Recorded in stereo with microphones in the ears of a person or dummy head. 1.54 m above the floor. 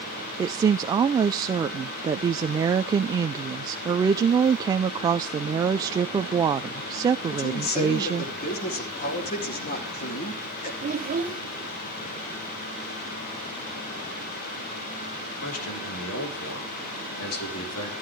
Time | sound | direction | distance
0.4 | a woman speaking | 20° right (ahead or behind) | 0.5 m
7.3 | a man speaking | 50° left (ahead or behind) | 4.5 m
10.8 | a child speaking | 45° right (ahead or behind) | 2 m
15.4 | a man speaking | 85° left | 4.5 m